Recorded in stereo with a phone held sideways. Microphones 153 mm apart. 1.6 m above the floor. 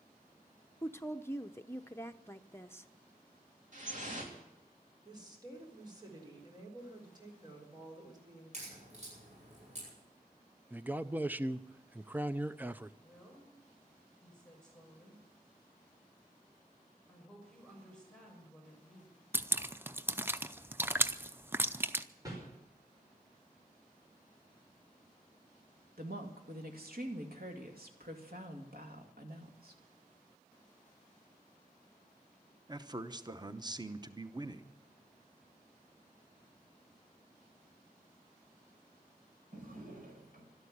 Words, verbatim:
Who told you that you could act like this? This state of lucidity enabled her to take note of all that was being said. May God bless you and crown your effort. Well, he said slowly, I hope you understand what it means. The monk, with an extremely courteous, profound bow, announced. At first, the Huns seemed to be winning.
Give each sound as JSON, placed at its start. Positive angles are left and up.
{"t": 0.8, "sound": "a woman speaking", "side_deg": 15, "distance_m": 0.6}
{"t": 3.7, "sound": "dripping", "side_deg": -55, "distance_m": 3.0}
{"t": 5.0, "sound": "a woman speaking", "side_deg": -25, "distance_m": 4.0}
{"t": 8.5, "sound": "a crack", "side_deg": -50, "distance_m": 7.5}
{"t": 10.7, "sound": "a man speaking", "side_deg": -10, "distance_m": 0.6}
{"t": 13.0, "sound": "a woman speaking", "side_deg": 5, "distance_m": 6.0}
{"t": 19.3, "sound": "dripping", "side_deg": -15, "distance_m": 0.6}
{"t": 22.2, "sound": "a whoosh", "side_deg": -25, "distance_m": 5.5}
{"t": 26.0, "sound": "a woman speaking", "side_deg": -80, "distance_m": 2.5}
{"t": 32.7, "sound": "a man speaking", "side_deg": -30, "distance_m": 0.9}
{"t": 39.5, "sound": "a drawer", "side_deg": -65, "distance_m": 4.5}